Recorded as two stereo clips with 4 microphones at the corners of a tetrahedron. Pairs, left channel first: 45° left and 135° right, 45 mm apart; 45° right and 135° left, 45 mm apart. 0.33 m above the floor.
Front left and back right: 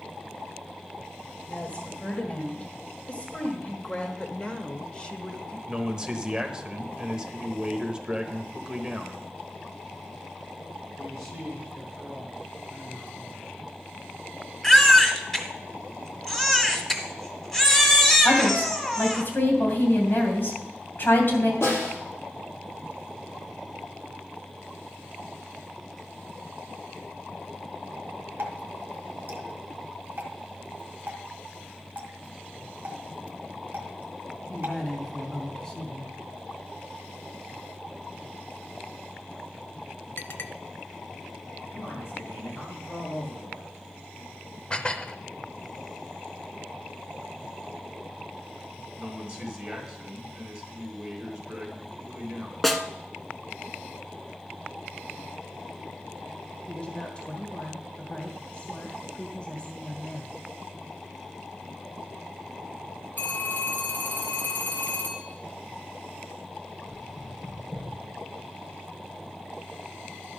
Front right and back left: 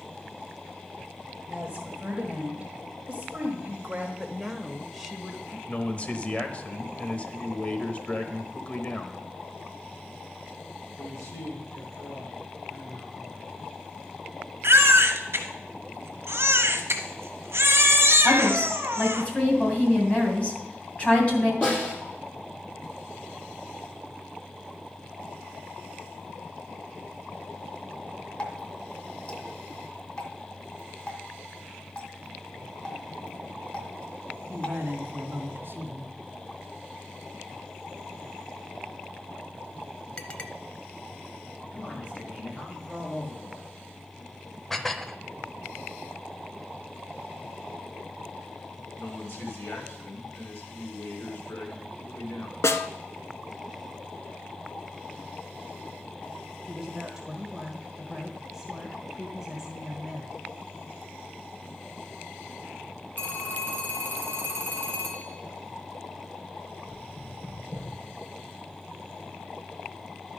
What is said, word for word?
As Ferdinand, the spring he grabbed, but now she would... No one sees the accident, and his heavy waiters drag him quickly down. Don't see at all. Others, like the three Bohemian Marys, tried to make... Sees the accident, and his heavy waiters drag him quickly down. He was about twenty-one, a bright, smart, prepossessing young man.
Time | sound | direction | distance
1.5 | a woman speaking | 85° left | 1.4 m
4.2 | a woman speaking | 50° left | 1.1 m
5.7 | a man speaking | 80° right | 1.0 m
11.0 | a man speaking | 40° right | 3 m
14.6 | a baby crying | 125° left | 1.3 m
18.2 | a woman speaking | 10° left | 2.5 m
21.6 | a snare drum | 20° left | 5 m
28.4 | dripping | 105° right | 1.9 m
34.5 | a man speaking | 120° left | 1.7 m
40.2 | a clink | 15° left | 0.7 m
41.7 | a man speaking | 15° left | 5.5 m
44.7 | dishes clattering | 25° left | 0.6 m
49.0 | a man speaking | 65° right | 3 m
52.6 | a snare drum | 45° right | 0.7 m
56.7 | a woman speaking | 70° left | 1.4 m
63.2 | a phone ringing | straight ahead | 2 m
66.9 | knocking | 10° right | 5 m